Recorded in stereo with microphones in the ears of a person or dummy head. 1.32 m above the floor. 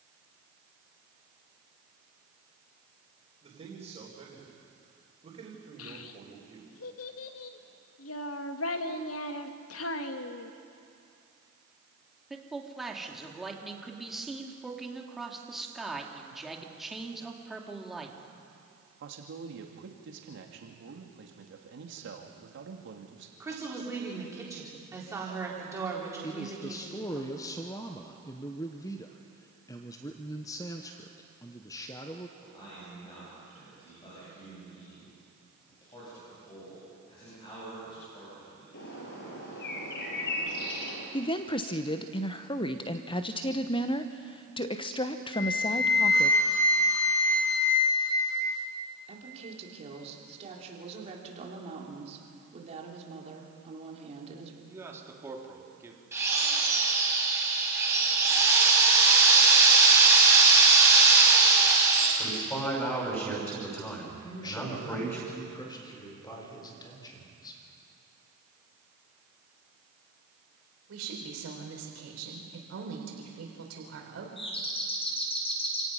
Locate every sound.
3.4 s a man speaking: 30° right (ahead or behind), 3.5 m
5.8 s a child speaking: 85° left, 1.4 m
12.3 s a man speaking: centre (ahead or behind), 2 m
19.0 s a man speaking: 70° right (ahead or behind), 2 m
23.4 s a woman speaking: 15° right (ahead or behind), 4 m
26.2 s a man speaking: 15° left (ahead or behind), 1.0 m
32.4 s a man speaking: 25° left (ahead or behind), 9.5 m
38.7 s a bird: 65° left (ahead or behind), 4.5 m
41.1 s a woman speaking: 25° left (ahead or behind), 0.9 m
45.3 s a flute: 75° left (ahead or behind), 1.5 m
49.1 s a woman speaking: 35° right (ahead or behind), 4 m
54.7 s a man speaking: 15° right (ahead or behind), 2.5 m
56.1 s a drill: 10° right (ahead or behind), 4.5 m
62.2 s a man speaking: 10° left (ahead or behind), 6 m
64.2 s a man speaking: 20° left (ahead or behind), 4 m
70.9 s a woman speaking: 85° right, 4.5 m
74.4 s a doorbell: 30° left (ahead or behind), 1.8 m